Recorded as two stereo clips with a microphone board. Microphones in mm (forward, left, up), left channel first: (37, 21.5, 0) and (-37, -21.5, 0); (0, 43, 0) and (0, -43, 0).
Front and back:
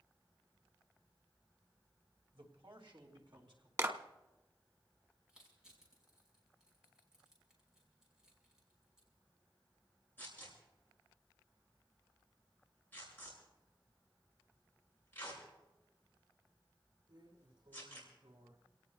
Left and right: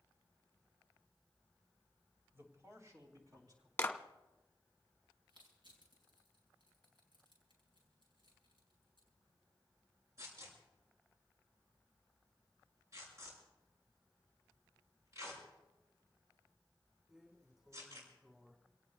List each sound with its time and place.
2.3 s a man speaking: 150° right, 2 m; by 3.7 s 130° right, 3.5 m
3.8 s a clap: 160° left, 1.1 m
5.3 s crushing: 70° right, 6 m
10.2 s tearing paper: 35° right, 7 m
17.1 s a drawer: 175° right, 7 m